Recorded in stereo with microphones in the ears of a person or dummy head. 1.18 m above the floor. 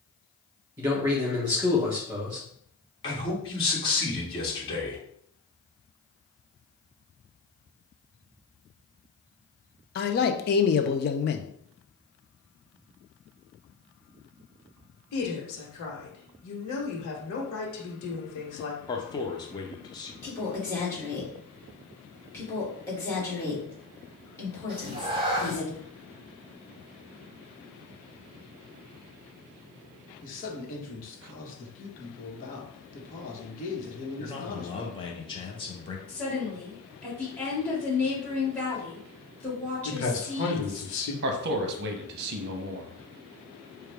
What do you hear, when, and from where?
0.8 s a man speaking: 10° right (ahead or behind), 2 m
3.0 s a man speaking: 30° left (ahead or behind), 1.9 m
9.9 s a man speaking: 45° left (ahead or behind), 0.5 m
15.1 s a woman speaking: 65° left (ahead or behind), 1.1 m
18.9 s a man speaking: 20° left (ahead or behind), 0.6 m
20.2 s a woman speaking: 15° left (ahead or behind), 2.5 m
24.7 s a cat meowing: 30° right (ahead or behind), 0.9 m
30.2 s a man speaking: 45° left (ahead or behind), 1.3 m
34.2 s a man speaking: 20° left (ahead or behind), 0.8 m
36.1 s a woman speaking: 10° left (ahead or behind), 2.5 m
39.9 s a man speaking: 60° left (ahead or behind), 1.0 m
41.2 s a man speaking: 55° right (ahead or behind), 0.7 m